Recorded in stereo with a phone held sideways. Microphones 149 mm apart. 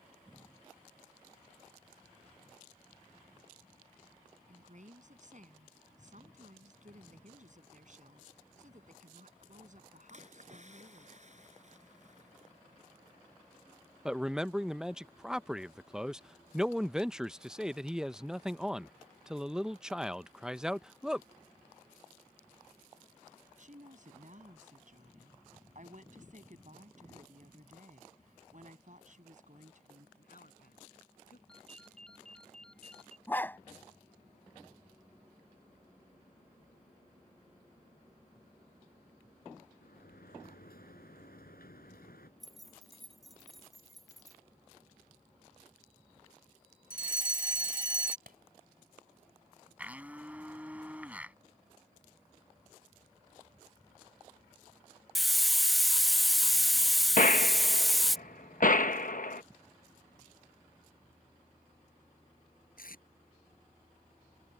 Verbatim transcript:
And grains of sand sometimes get in the hinges of their shells so that they cannot close up the house when they work. But remembering the magic property of the clothes, no one ventures to say that he has nothing on, till a little child cries out, "Look!" She knows it now, said Johnny. I went to say goodbye to her the other day, when I thought she was going to be an elephant.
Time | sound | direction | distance
4.5 | a woman speaking | 55° right (ahead or behind) | ?
10.1 | a splash | 50° right (ahead or behind) | ?
14.1 | a man speaking | 5° right (ahead or behind) | ?
23.6 | a woman speaking | 55° right (ahead or behind) | ?
30.2 | a man speaking | 85° left | ?
31.5 | a ringtone | 5° left (ahead or behind) | ?
33.3 | a dog barking | 15° left (ahead or behind) | ?
39.8 | a sliding door | 85° left | ?
42.4 | keys jangling | centre (ahead or behind) | ?
46.9 | a fire alarm | 70° left (ahead or behind) | ?
48.3 | a clap | 85° right | ?
49.8 | a blender | 10° right (ahead or behind) | ?
55.1 | a hiss | centre (ahead or behind) | ?
57.2 | a gunshot | 65° left (ahead or behind) | ?
62.8 | tape being pulled | 70° left (ahead or behind) | ?